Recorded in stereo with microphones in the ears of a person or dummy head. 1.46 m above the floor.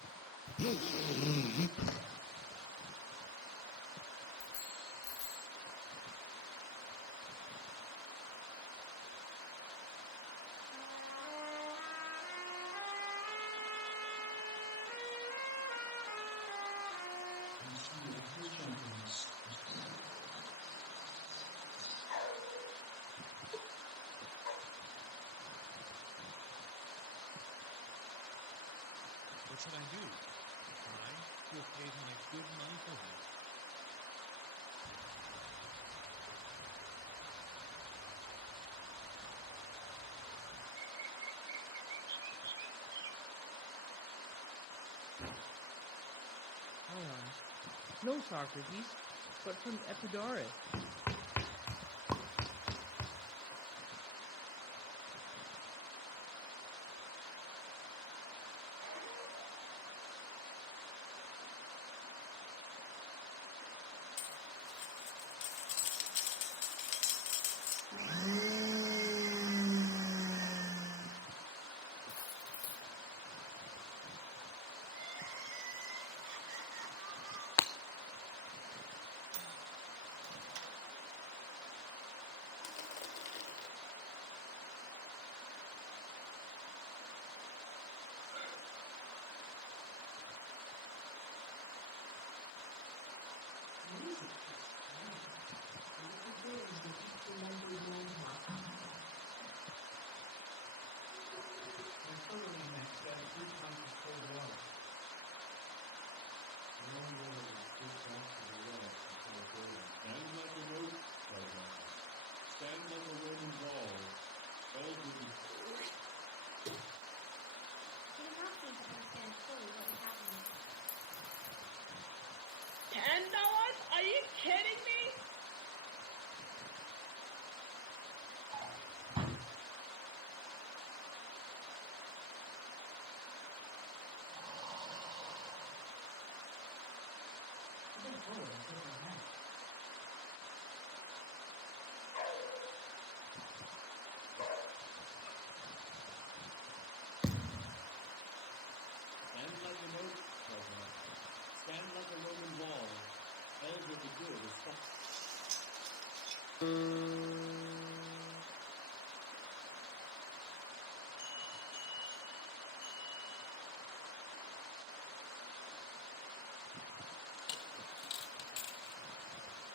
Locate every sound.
0.5 s a zipper: 40° left (ahead or behind), 0.8 m
1.8 s a door slam: 75° left (ahead or behind), 1.7 m
4.4 s a bicycle bell: 70° left (ahead or behind), 4 m
10.7 s a trumpet: 10° left (ahead or behind), 7 m
17.6 s a woman speaking: 25° left (ahead or behind), 5.5 m
19.7 s a bird: 30° left (ahead or behind), 6.5 m
22.1 s a dog barking: 70° left (ahead or behind), 3.5 m
23.5 s a cowbell: centre (ahead or behind), 0.7 m
29.5 s a man speaking: 55° right (ahead or behind), 0.9 m
34.9 s ticking: 40° right (ahead or behind), 3.5 m
40.8 s a bird: 20° right (ahead or behind), 0.7 m
45.2 s knocking: 10° right (ahead or behind), 0.5 m
46.9 s a man speaking: 5° left (ahead or behind), 0.5 m
50.7 s hammering: 10° left (ahead or behind), 2 m
52.1 s a pop: centre (ahead or behind), 0.6 m
58.8 s a squeak: 65° right (ahead or behind), 5 m
64.2 s cutlery clinking: 40° left (ahead or behind), 0.7 m
67.9 s a blender: 15° right (ahead or behind), 1.1 m
72.1 s cutlery clinking: 25° left (ahead or behind), 0.6 m
74.9 s crying: 70° right (ahead or behind), 4.5 m
77.6 s breaking glass: 20° left (ahead or behind), 0.5 m
79.3 s a microwave: 70° right (ahead or behind), 1.6 m
82.6 s crushing: 45° left (ahead or behind), 2 m
88.3 s a man speaking: 40° right (ahead or behind), 9.5 m
93.8 s a woman speaking: 30° left (ahead or behind), 7.5 m
96.2 s a woman speaking: 65° left (ahead or behind), 4.5 m
98.5 s a running tap: centre (ahead or behind), 1.0 m
102.0 s a man speaking: 40° left (ahead or behind), 7 m
106.8 s a man speaking: 45° right (ahead or behind), 5 m
110.0 s a man speaking: 35° right (ahead or behind), 3 m
115.4 s throat clearing: 45° right (ahead or behind), 5.5 m
118.2 s a woman speaking: 35° left (ahead or behind), 2 m
119.8 s a rattle: 45° left (ahead or behind), 1.6 m
122.9 s a shout: 60° right (ahead or behind), 1.3 m
128.5 s a drawer: 25° right (ahead or behind), 3 m
134.3 s breathing: 20° right (ahead or behind), 1.0 m
137.9 s a man speaking: 25° right (ahead or behind), 5.5 m
142.1 s a dog barking: 35° left (ahead or behind), 3 m
147.2 s a thud: centre (ahead or behind), 0.9 m
149.3 s a man speaking: 40° left (ahead or behind), 3 m
154.8 s dishes clattering: 70° right (ahead or behind), 3 m
156.6 s a guitar: 55° left (ahead or behind), 0.9 m
161.2 s a bell: 25° left (ahead or behind), 8.5 m
167.4 s a dropped coin: 30° left (ahead or behind), 0.9 m